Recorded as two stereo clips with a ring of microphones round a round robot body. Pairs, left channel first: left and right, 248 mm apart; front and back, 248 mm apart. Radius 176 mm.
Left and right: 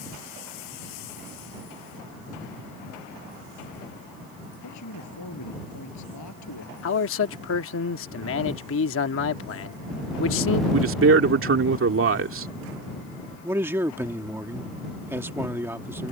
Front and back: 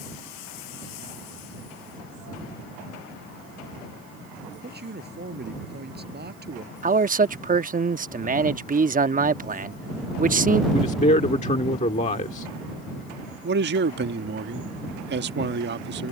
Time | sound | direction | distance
4.6 | a man speaking | 130° left | ?
6.8 | a man speaking | 125° left | ?
10.7 | a man speaking | 65° right | ?
13.4 | a man speaking | 170° right | ?